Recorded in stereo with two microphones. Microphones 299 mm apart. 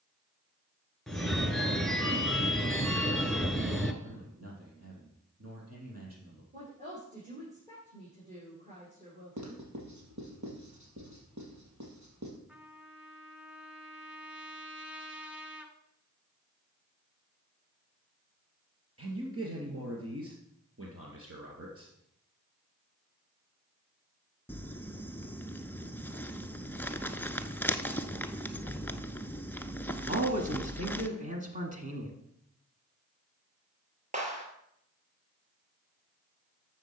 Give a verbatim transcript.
Nothing in heaven, nor any mansion below. What else did you expect me to do? Cried Sir Wilfrid. "Can you get any more of these?" went on Mister Roberts. All was instinctive and spontaneous.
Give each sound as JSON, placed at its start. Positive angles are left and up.
{"t": 1.1, "sound": "a phone ringing", "side_deg": 0, "distance_m": 1.0}
{"t": 4.0, "sound": "a man speaking", "side_deg": -55, "distance_m": 4.5}
{"t": 6.5, "sound": "a woman speaking", "side_deg": -35, "distance_m": 5.5}
{"t": 9.4, "sound": "writing", "side_deg": -70, "distance_m": 3.0}
{"t": 12.5, "sound": "a trumpet", "side_deg": -5, "distance_m": 1.4}
{"t": 19.0, "sound": "a man speaking", "side_deg": -50, "distance_m": 2.5}
{"t": 24.5, "sound": "crumpling", "side_deg": 5, "distance_m": 0.6}
{"t": 30.1, "sound": "a man speaking", "side_deg": -25, "distance_m": 1.8}
{"t": 34.1, "sound": "a clap", "side_deg": -25, "distance_m": 2.0}